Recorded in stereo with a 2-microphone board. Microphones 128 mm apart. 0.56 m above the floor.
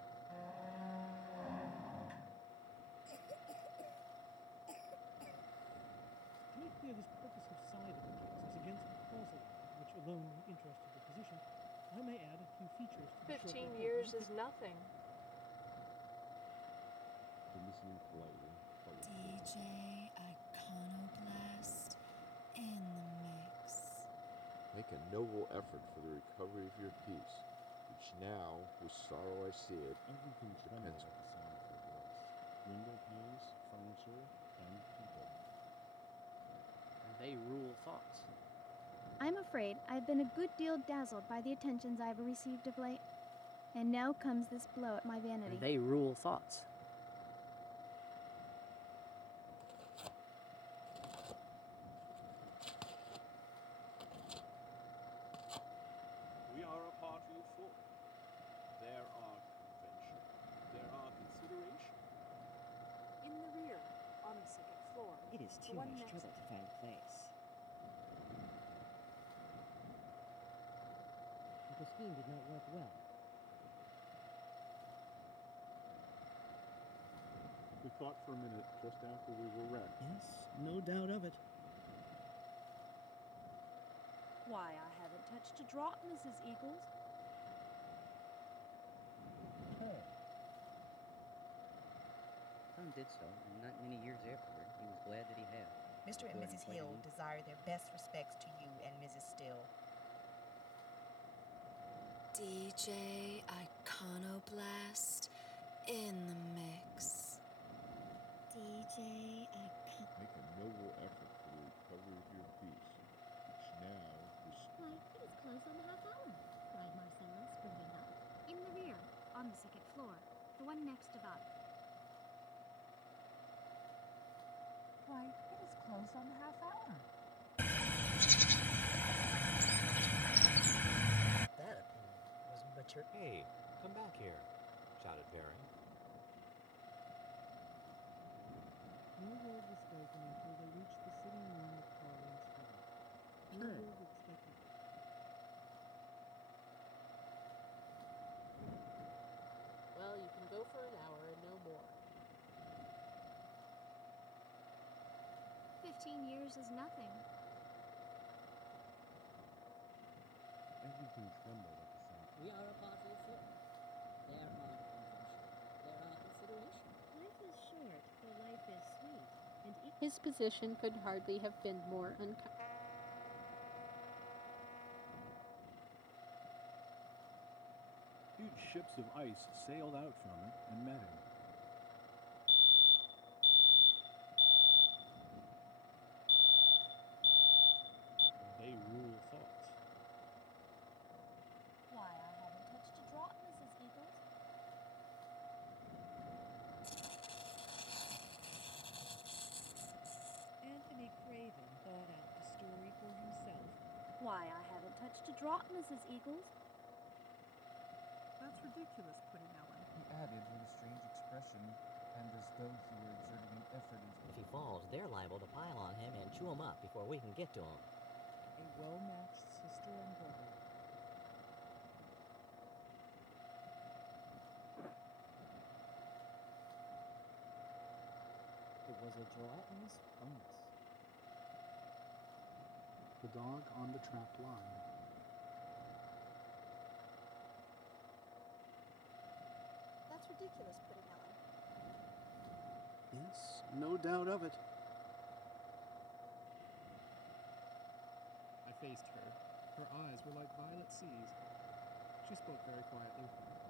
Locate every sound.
0.3 s a squeak: 10° right (ahead or behind)
3.1 s a cough: 85° left
6.5 s a man speaking: 5° right (ahead or behind)
13.3 s a woman speaking: 10° left (ahead or behind)
17.5 s a man speaking: 45° left (ahead or behind)
19.0 s a woman speaking: 70° left (ahead or behind)
24.7 s a man speaking: 40° right (ahead or behind)
30.1 s a man speaking: 55° left (ahead or behind)
37.0 s a man speaking: 10° right (ahead or behind)
39.2 s a woman speaking: 5° left (ahead or behind)
45.5 s a man speaking: 20° left (ahead or behind)
49.6 s tearing paper: 5° right (ahead or behind)
56.5 s a man speaking: 5° left (ahead or behind)
63.2 s a woman speaking: 25° left (ahead or behind)
65.3 s a man speaking: 60° left (ahead or behind)
71.7 s a man speaking: 10° left (ahead or behind)
77.8 s a man speaking: 45° left (ahead or behind)
80.0 s a man speaking: 65° left (ahead or behind)
84.5 s a woman speaking: 5° right (ahead or behind)
89.7 s a man speaking: 65° left (ahead or behind)
92.8 s a man speaking: 10° left (ahead or behind)
96.0 s a woman speaking: centre (ahead or behind)
102.3 s a woman speaking: centre (ahead or behind)
108.5 s a woman speaking: 55° left (ahead or behind)
110.2 s a man speaking: 80° left
114.8 s a woman speaking: 35° left (ahead or behind)
118.5 s a woman speaking: 5° right (ahead or behind)
125.1 s a woman speaking: 25° left (ahead or behind)
127.6 s a bird: 15° left (ahead or behind)
131.6 s a man speaking: centre (ahead or behind)
133.1 s a man speaking: 60° right (ahead or behind)
139.2 s a woman speaking: 65° left (ahead or behind)
143.5 s a man speaking: 40° left (ahead or behind)
149.9 s a woman speaking: 40° left (ahead or behind)
155.8 s a woman speaking: centre (ahead or behind)
160.8 s a man speaking: 25° left (ahead or behind)
162.4 s a man speaking: 45° left (ahead or behind)
167.1 s a woman speaking: 65° left (ahead or behind)
170.0 s a woman speaking: 35° right (ahead or behind)
172.6 s a trumpet: 65° left (ahead or behind)
178.4 s a man speaking: 15° right (ahead or behind)
182.5 s a fire alarm: 30° left (ahead or behind)
188.4 s a man speaking: 75° left (ahead or behind)
191.9 s a woman speaking: 35° left (ahead or behind)
196.8 s tearing paper: 45° left (ahead or behind)
200.6 s a woman speaking: 85° left
204.2 s a woman speaking: 15° right (ahead or behind)
208.4 s a woman speaking: 15° right (ahead or behind)
209.9 s a man speaking: 25° left (ahead or behind)
214.3 s a man speaking: 50° left (ahead or behind)
218.6 s a woman speaking: 25° left (ahead or behind)
224.8 s a thud: 10° left (ahead or behind)
228.9 s a man speaking: 30° left (ahead or behind)
233.2 s a man speaking: 45° right (ahead or behind)
240.1 s a woman speaking: 35° left (ahead or behind)
243.1 s a man speaking: 35° right (ahead or behind)
248.7 s a man speaking: 80° left